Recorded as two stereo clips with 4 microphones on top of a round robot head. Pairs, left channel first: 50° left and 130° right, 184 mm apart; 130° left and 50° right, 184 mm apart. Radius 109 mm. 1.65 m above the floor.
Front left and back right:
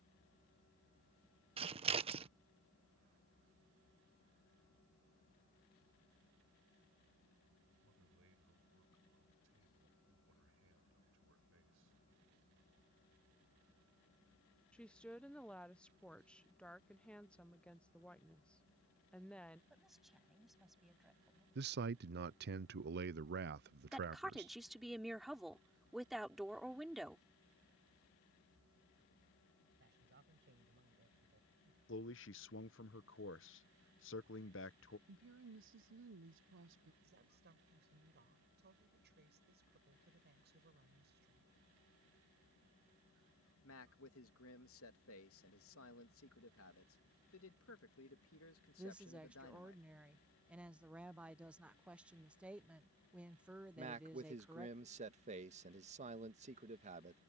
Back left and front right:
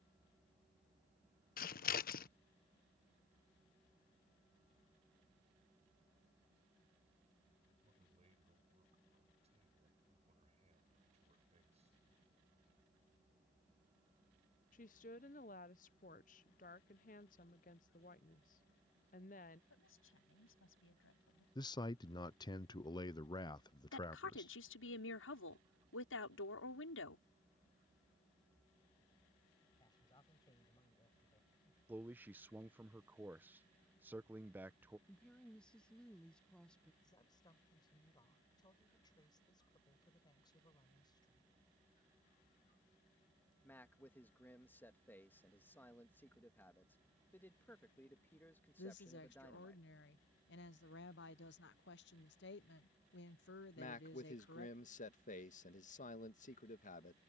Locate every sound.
1.6 s scissors: 170° left
7.8 s a man speaking: 110° right
14.7 s a woman speaking: 130° left
19.7 s a woman speaking: 140° left
21.6 s a man speaking: 165° right
23.9 s a woman speaking: 140° left
29.8 s a man speaking: 165° right
31.9 s a man speaking: 30° left
35.1 s a woman speaking: 145° right
37.0 s a woman speaking: 165° right
43.6 s a man speaking: 50° left
48.8 s a woman speaking: 150° left
53.8 s a man speaking: straight behind